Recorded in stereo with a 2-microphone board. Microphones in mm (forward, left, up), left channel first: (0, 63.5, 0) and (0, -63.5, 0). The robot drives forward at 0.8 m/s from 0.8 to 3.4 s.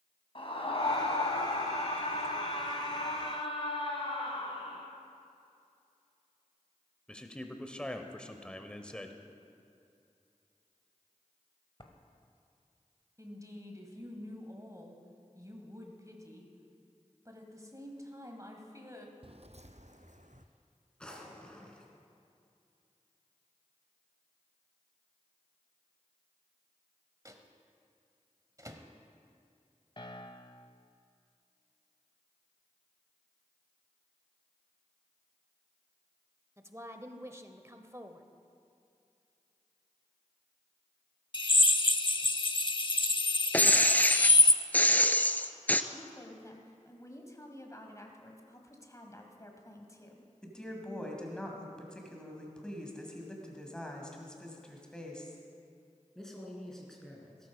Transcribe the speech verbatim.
Mister T-Bird was silent for some time and then said, "Indeed, if you knew all, you would pity. But at the same time, I feared..." That's why I didn't wish him to come forward. When you tell me about it afterwards, I'll pretend I was there playing too. The dear boy did not look particularly pleased as he lifted his eyes to his visitor's face. Miscellaneous experiments.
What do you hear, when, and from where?
0.3 s a scream: 50° left (ahead or behind), 2 m; by 4.9 s 45° left (ahead or behind), 2 m
7.1 s a man speaking: 5° left (ahead or behind), 0.9 m
11.8 s writing: 40° left (ahead or behind), 1.3 m
13.2 s a woman speaking: 25° right (ahead or behind), 1.7 m
19.2 s footsteps: 50° right (ahead or behind), 0.6 m; by 20.4 s 75° right (ahead or behind), 1.2 m
21.0 s a drawer: 5° left (ahead or behind), 1.8 m
27.2 s a microwave: 25° right (ahead or behind), 1.0 m
30.0 s a piano: 40° left (ahead or behind), 0.6 m
36.6 s a woman speaking: 20° right (ahead or behind), 0.9 m
41.3 s a drill: 40° left (ahead or behind), 0.6 m
43.5 s breaking glass: 10° left (ahead or behind), 0.6 m
45.9 s a woman speaking: 25° left (ahead or behind), 1.6 m
50.4 s a woman speaking: 5° left (ahead or behind), 2 m
56.1 s a man speaking: 5° left (ahead or behind), 3 m